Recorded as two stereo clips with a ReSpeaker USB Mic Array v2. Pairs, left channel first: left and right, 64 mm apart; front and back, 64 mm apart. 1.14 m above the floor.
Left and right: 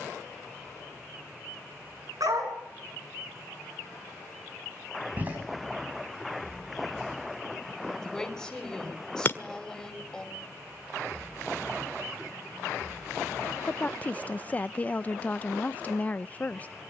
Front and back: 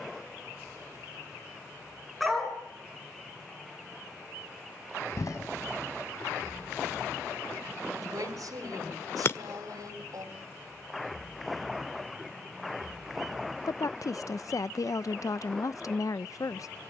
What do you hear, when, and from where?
2.2 s a dog barking: 90° right, 5.5 m
5.2 s a door slam: 30° right, 6 m
7.9 s a woman speaking: 170° left, 4.5 m
9.2 s breaking glass: 40° left, 1.6 m
13.7 s a woman speaking: 25° left, 0.5 m